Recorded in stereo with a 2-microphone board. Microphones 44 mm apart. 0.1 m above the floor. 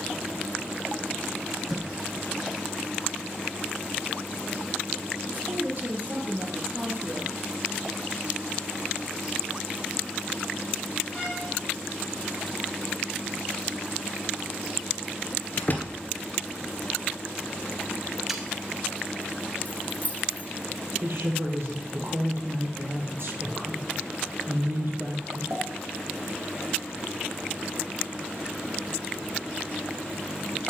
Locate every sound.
1.5 s a splash: 5° right (ahead or behind), 4 m
5.3 s a woman speaking: 40° right (ahead or behind), 1.6 m
11.1 s a violin: 5° left (ahead or behind), 4 m
15.6 s a door slam: 40° left (ahead or behind), 1.4 m
18.3 s sawing: 10° right (ahead or behind), 2.0 m
19.6 s keys jangling: 40° left (ahead or behind), 1.1 m
21.0 s a woman speaking: 60° right (ahead or behind), 2.5 m
25.5 s a pop: 60° right (ahead or behind), 3.5 m